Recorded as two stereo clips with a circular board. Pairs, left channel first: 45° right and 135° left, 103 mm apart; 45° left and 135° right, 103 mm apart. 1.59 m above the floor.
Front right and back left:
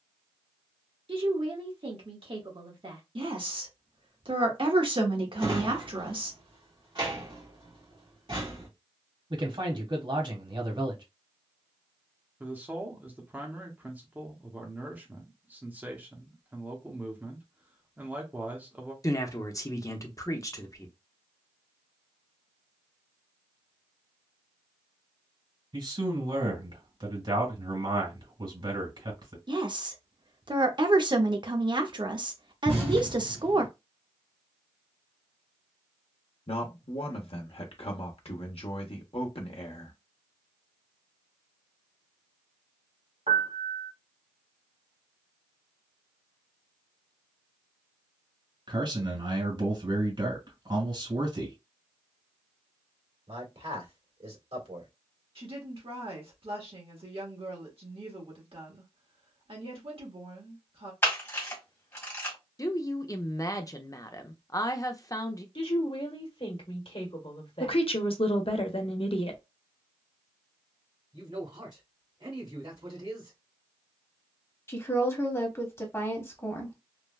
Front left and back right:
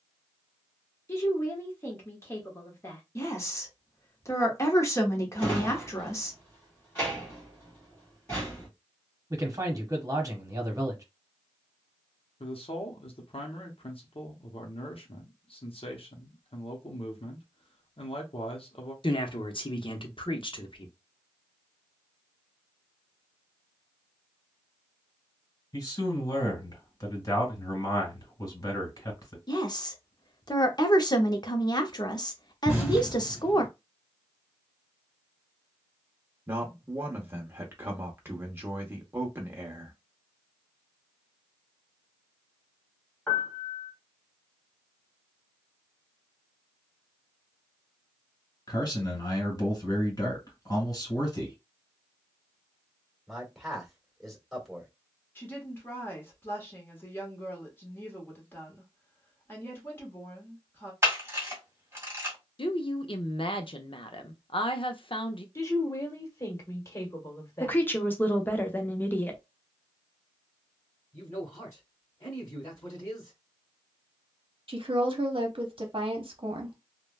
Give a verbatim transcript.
Did you really think me capable of that? Yes, there are ever so many coming after us. We can find you good lodging in the other village. For the soul is the primary principle of our nourishment, sensation, and local movement, and likewise of our. Soon afterwards, he began to preach to the people. He soon learned that a doubt in her mind was better kept than. Yes, there are ever so many coming after us, at least a score. Not one of them had come up to enjoy the open air. Carson and I are both very dark, almost swarthy. My path is upward. She didn't rise, blushing as a young girl at Geneva would have done, and yet Winterbourne caught. Do you imagine, madam, I have found you? Did you really think me capable of that? The creature was little better than an idiot. You've no heart. Any of you, that's what it is. She curled her lip with defiant scorn.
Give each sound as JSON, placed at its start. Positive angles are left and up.
{"t": 1.1, "sound": "a woman speaking", "azimuth_deg": 110, "distance_m": 1.3}
{"t": 3.1, "sound": "a woman speaking", "azimuth_deg": 105, "distance_m": 1.0}
{"t": 5.4, "sound": "a drawer", "azimuth_deg": 110, "distance_m": 1.6}
{"t": 9.3, "sound": "a man speaking", "azimuth_deg": 170, "distance_m": 1.1}
{"t": 12.4, "sound": "a man speaking", "azimuth_deg": 65, "distance_m": 0.7}
{"t": 19.0, "sound": "a man speaking", "azimuth_deg": 10, "distance_m": 0.7}
{"t": 25.7, "sound": "a man speaking", "azimuth_deg": 95, "distance_m": 1.9}
{"t": 29.5, "sound": "a woman speaking", "azimuth_deg": 95, "distance_m": 0.6}
{"t": 32.6, "sound": "an explosion", "azimuth_deg": 145, "distance_m": 1.7}
{"t": 36.5, "sound": "a man speaking", "azimuth_deg": -65, "distance_m": 0.7}
{"t": 43.3, "sound": "a piano", "azimuth_deg": 125, "distance_m": 0.9}
{"t": 48.7, "sound": "a man speaking", "azimuth_deg": 95, "distance_m": 1.9}
{"t": 53.3, "sound": "a man speaking", "azimuth_deg": 135, "distance_m": 1.6}
{"t": 55.4, "sound": "a woman speaking", "azimuth_deg": 110, "distance_m": 1.3}
{"t": 61.0, "sound": "a camera shutter", "azimuth_deg": -95, "distance_m": 1.6}
{"t": 62.6, "sound": "a woman speaking", "azimuth_deg": 10, "distance_m": 0.5}
{"t": 65.5, "sound": "a woman speaking", "azimuth_deg": -15, "distance_m": 1.2}
{"t": 67.6, "sound": "a woman speaking", "azimuth_deg": -25, "distance_m": 0.7}
{"t": 71.1, "sound": "a man speaking", "azimuth_deg": 105, "distance_m": 1.6}
{"t": 74.7, "sound": "a woman speaking", "azimuth_deg": -110, "distance_m": 0.9}